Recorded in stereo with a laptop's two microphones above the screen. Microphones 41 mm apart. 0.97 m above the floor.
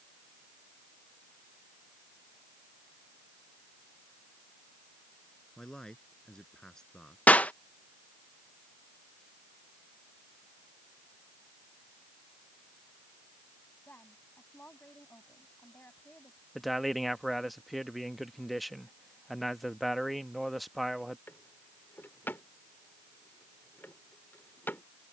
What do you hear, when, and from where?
5.6 s a man speaking: 15° left (ahead or behind)
7.3 s a clap: 40° left (ahead or behind)
13.9 s a woman speaking: 45° left (ahead or behind)
16.6 s a man speaking: centre (ahead or behind)
21.3 s a drawer: 60° left (ahead or behind)